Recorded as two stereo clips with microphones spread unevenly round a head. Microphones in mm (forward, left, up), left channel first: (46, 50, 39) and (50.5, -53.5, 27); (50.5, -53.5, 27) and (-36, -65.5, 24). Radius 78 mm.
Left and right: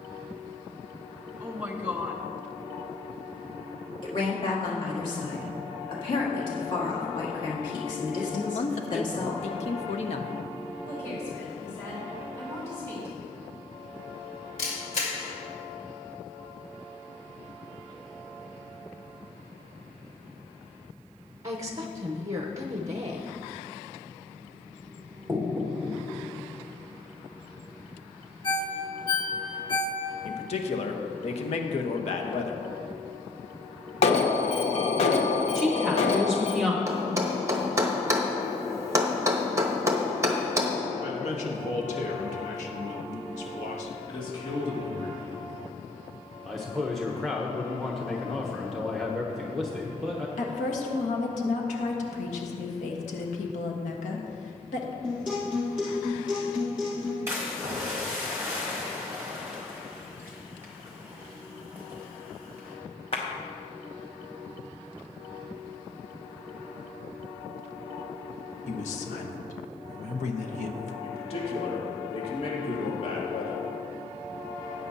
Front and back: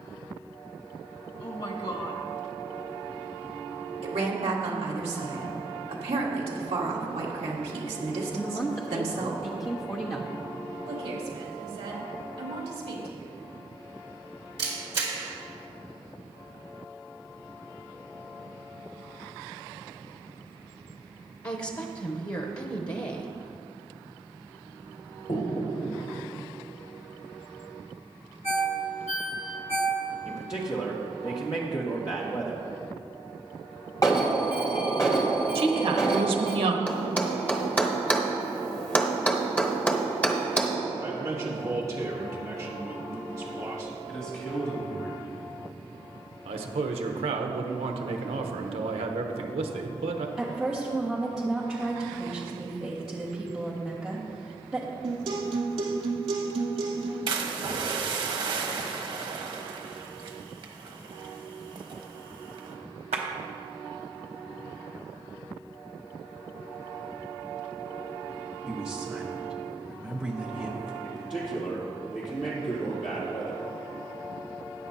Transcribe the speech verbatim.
Oh my god. It ran back on either side, apparently to the far-off White Crown Peaks in the distance of themselves. eighteen forty-nine. Look here, Smith, he said. I want to speak to you. I expect him here any day. In particular, they can make good or bad weather. G-Cat goes with Young. I've mentioned Voltaire in connection with Newton's philosophy. It is killed in the room. I suppose your crowd wouldn't want to make an offer until I have everything listed, but... At first, Muhammad did not try to preach his new faith to the people of Mecca, but... He was silent, remembering that he had... In particular, they can make good or bad weather.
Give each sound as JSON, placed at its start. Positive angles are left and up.
{"t": 1.4, "sound": "a woman speaking", "azimuth_deg": -15, "distance_m": 1.3}
{"t": 4.0, "sound": "a woman speaking", "azimuth_deg": 155, "distance_m": 1.7}
{"t": 8.3, "sound": "a man speaking", "azimuth_deg": 75, "distance_m": 1.0}
{"t": 10.8, "sound": "a woman speaking", "azimuth_deg": 165, "distance_m": 2.5}
{"t": 14.6, "sound": "a camera shutter", "azimuth_deg": 130, "distance_m": 2.0}
{"t": 21.4, "sound": "a woman speaking", "azimuth_deg": -30, "distance_m": 0.8}
{"t": 25.3, "sound": "knocking", "azimuth_deg": 5, "distance_m": 1.7}
{"t": 28.4, "sound": "a ringtone", "azimuth_deg": 60, "distance_m": 2.5}
{"t": 30.2, "sound": "a man speaking", "azimuth_deg": 75, "distance_m": 1.1}
{"t": 34.0, "sound": "an alarm", "azimuth_deg": 80, "distance_m": 1.0}
{"t": 35.5, "sound": "a woman speaking", "azimuth_deg": -175, "distance_m": 1.2}
{"t": 36.9, "sound": "a thud", "azimuth_deg": -40, "distance_m": 0.9}
{"t": 41.0, "sound": "a man speaking", "azimuth_deg": 120, "distance_m": 1.2}
{"t": 44.1, "sound": "a man speaking", "azimuth_deg": 50, "distance_m": 2.5}
{"t": 46.5, "sound": "a man speaking", "azimuth_deg": 180, "distance_m": 0.9}
{"t": 50.4, "sound": "a woman speaking", "azimuth_deg": 100, "distance_m": 1.4}
{"t": 55.0, "sound": "a guitar", "azimuth_deg": -175, "distance_m": 3.0}
{"t": 57.3, "sound": "a splash", "azimuth_deg": -165, "distance_m": 1.2}
{"t": 63.1, "sound": "a clap", "azimuth_deg": 145, "distance_m": 0.9}
{"t": 68.7, "sound": "a man speaking", "azimuth_deg": 100, "distance_m": 1.1}
{"t": 71.0, "sound": "a man speaking", "azimuth_deg": 70, "distance_m": 2.5}